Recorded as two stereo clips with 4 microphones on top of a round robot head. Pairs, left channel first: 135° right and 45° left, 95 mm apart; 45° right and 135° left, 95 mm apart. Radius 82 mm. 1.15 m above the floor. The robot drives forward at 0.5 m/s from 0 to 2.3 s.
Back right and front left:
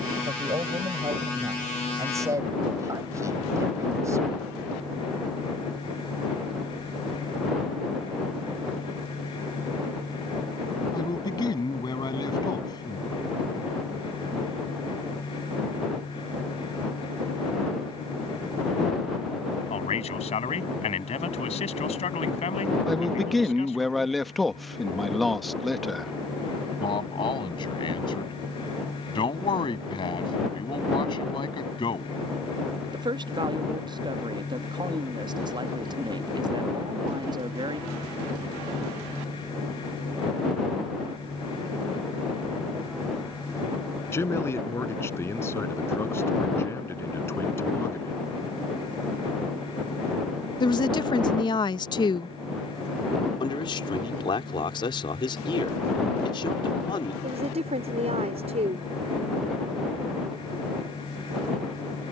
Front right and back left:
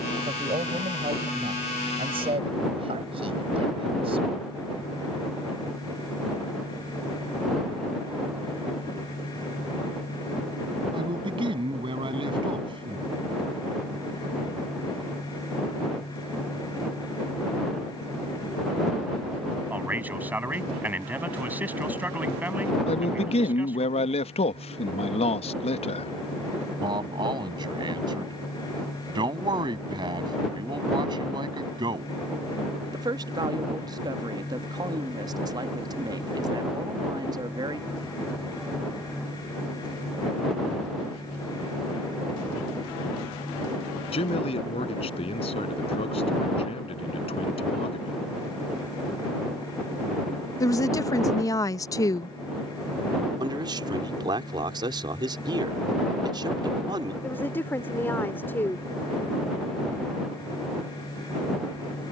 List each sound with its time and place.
0.2 s a man speaking: 95° left; by 4.3 s 105° left
10.9 s a man speaking: 175° left
19.7 s a man speaking: 150° right
22.9 s a man speaking: 45° right
26.8 s a man speaking: straight behind
32.9 s a woman speaking: 85° left
44.1 s a man speaking: 70° right
50.6 s a woman speaking: 100° right
53.4 s a man speaking: straight behind
57.2 s a woman speaking: 25° left